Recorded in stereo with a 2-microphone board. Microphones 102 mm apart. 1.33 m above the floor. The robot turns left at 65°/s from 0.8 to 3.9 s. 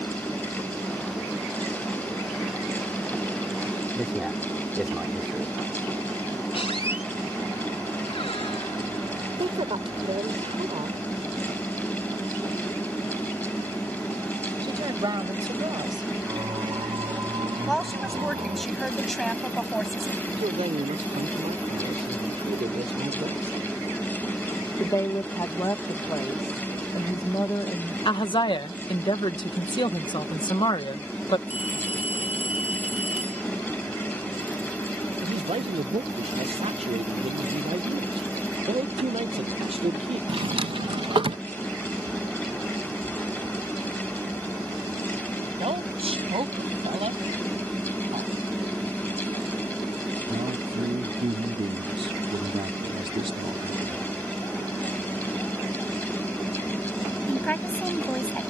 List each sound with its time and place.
4.0 s a man speaking: centre (ahead or behind)
6.5 s a squeak: 65° left (ahead or behind)
9.3 s a woman speaking: 65° right (ahead or behind)
14.6 s a woman speaking: 45° right (ahead or behind)
16.3 s singing: 45° right (ahead or behind)
17.6 s a woman speaking: 5° left (ahead or behind)
20.2 s a man speaking: 75° right (ahead or behind)
24.8 s a woman speaking: 35° left (ahead or behind)
28.1 s a woman speaking: 50° left (ahead or behind)
31.5 s a phone ringing: 75° left (ahead or behind)
35.2 s a man speaking: 75° right (ahead or behind)
40.3 s a drawer: 60° right (ahead or behind)
45.6 s a woman speaking: 70° right (ahead or behind)
50.3 s a man speaking: 60° right (ahead or behind)
57.3 s a woman speaking: 15° left (ahead or behind)